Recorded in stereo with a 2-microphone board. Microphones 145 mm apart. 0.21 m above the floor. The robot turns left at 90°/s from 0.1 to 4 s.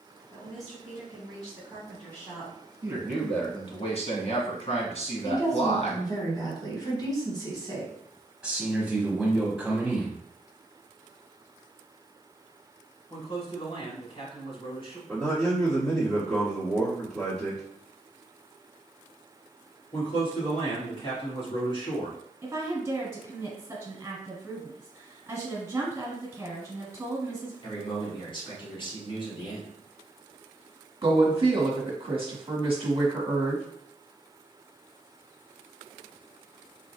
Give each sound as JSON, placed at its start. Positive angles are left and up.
{"t": 0.3, "sound": "a woman speaking", "side_deg": 15, "distance_m": 1.6}
{"t": 2.8, "sound": "a man speaking", "azimuth_deg": -160, "distance_m": 1.5}
{"t": 5.2, "sound": "a woman speaking", "side_deg": 25, "distance_m": 1.3}
{"t": 8.4, "sound": "a man speaking", "side_deg": -5, "distance_m": 1.1}
{"t": 13.1, "sound": "a man speaking", "side_deg": 40, "distance_m": 1.3}
{"t": 15.1, "sound": "a man speaking", "side_deg": 5, "distance_m": 1.5}
{"t": 19.9, "sound": "a man speaking", "side_deg": 35, "distance_m": 1.9}
{"t": 22.4, "sound": "a woman speaking", "side_deg": -20, "distance_m": 1.3}
{"t": 27.6, "sound": "a man speaking", "side_deg": 35, "distance_m": 1.7}
{"t": 31.0, "sound": "a woman speaking", "side_deg": -40, "distance_m": 1.2}